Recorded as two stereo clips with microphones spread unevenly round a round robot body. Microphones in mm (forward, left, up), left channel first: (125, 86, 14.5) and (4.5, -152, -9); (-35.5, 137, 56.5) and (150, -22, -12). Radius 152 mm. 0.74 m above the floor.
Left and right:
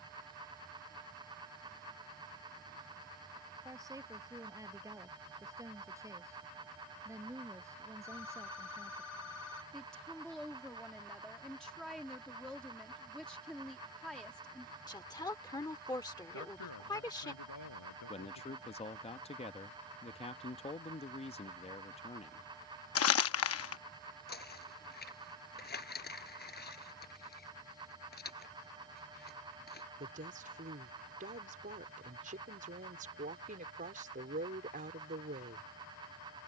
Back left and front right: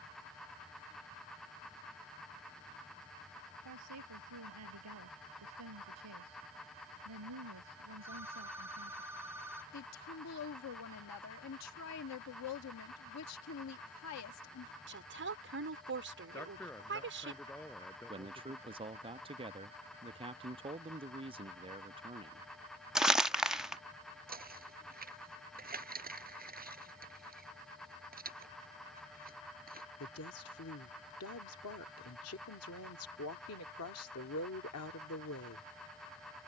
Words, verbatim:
Far safer here in Abigail, preferring to chase. Than moonward, one's own self encountered. They tumble over one another and try in their bewilderment which can leap highest and shall tell Colonel Forster that it will be quite a shame. When the troop was all got together, the captain told them the reason of their returning. The dust flew, dogs barked, and chickens ran squawking across the road out of the way.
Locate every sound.
3.6 s a woman speaking: 40° right
8.0 s a phone ringing: 40° left
9.7 s a woman speaking: 155° left
14.9 s a woman speaking: 15° right
16.3 s a man speaking: 60° left
18.1 s a man speaking: straight ahead
22.9 s crumpling: 40° left
24.3 s knocking: 10° left
30.0 s a woman speaking: straight behind